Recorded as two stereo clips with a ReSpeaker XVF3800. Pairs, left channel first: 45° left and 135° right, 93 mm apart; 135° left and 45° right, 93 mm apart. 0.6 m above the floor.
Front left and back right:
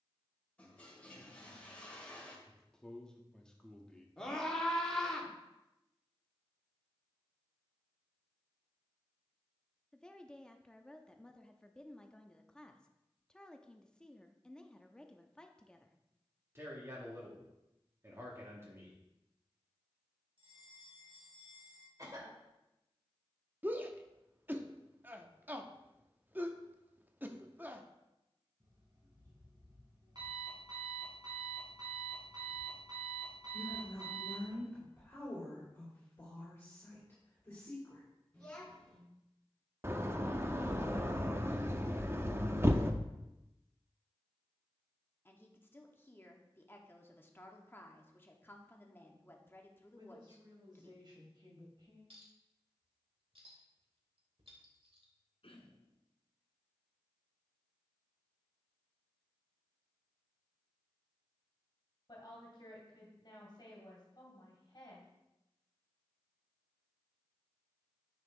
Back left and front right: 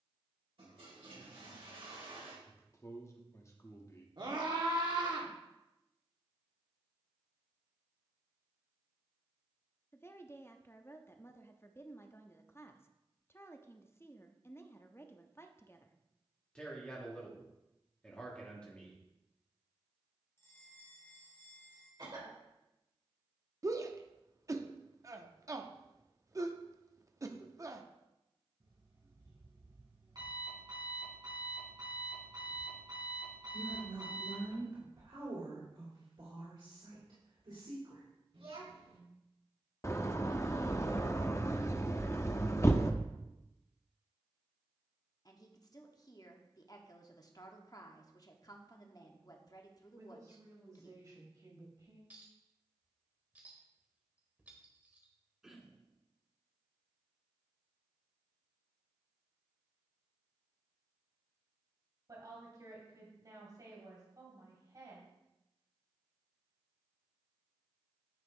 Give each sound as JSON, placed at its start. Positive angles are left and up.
{"t": 0.6, "sound": "a toilet flushing", "azimuth_deg": -30, "distance_m": 1.9}
{"t": 2.5, "sound": "a man speaking", "azimuth_deg": 120, "distance_m": 1.1}
{"t": 4.2, "sound": "a scream", "azimuth_deg": -35, "distance_m": 1.8}
{"t": 9.9, "sound": "a woman speaking", "azimuth_deg": 120, "distance_m": 0.6}
{"t": 16.6, "sound": "a man speaking", "azimuth_deg": -160, "distance_m": 1.4}
{"t": 20.4, "sound": "a bell", "azimuth_deg": -160, "distance_m": 1.4}
{"t": 22.0, "sound": "a cough", "azimuth_deg": -85, "distance_m": 2.5}
{"t": 23.6, "sound": "a shout", "azimuth_deg": -75, "distance_m": 0.7}
{"t": 28.6, "sound": "an alarm clock", "azimuth_deg": -90, "distance_m": 3.5}
{"t": 33.5, "sound": "a woman speaking", "azimuth_deg": -20, "distance_m": 2.5}
{"t": 38.3, "sound": "a child speaking", "azimuth_deg": -35, "distance_m": 4.0}
{"t": 39.8, "sound": "a door slam", "azimuth_deg": 175, "distance_m": 0.5}
{"t": 45.2, "sound": "a woman speaking", "azimuth_deg": 105, "distance_m": 0.9}
{"t": 50.0, "sound": "a woman speaking", "azimuth_deg": -95, "distance_m": 2.5}
{"t": 52.1, "sound": "a clink", "azimuth_deg": -120, "distance_m": 1.5}
{"t": 55.4, "sound": "throat clearing", "azimuth_deg": 40, "distance_m": 1.4}
{"t": 62.1, "sound": "a woman speaking", "azimuth_deg": 0, "distance_m": 2.5}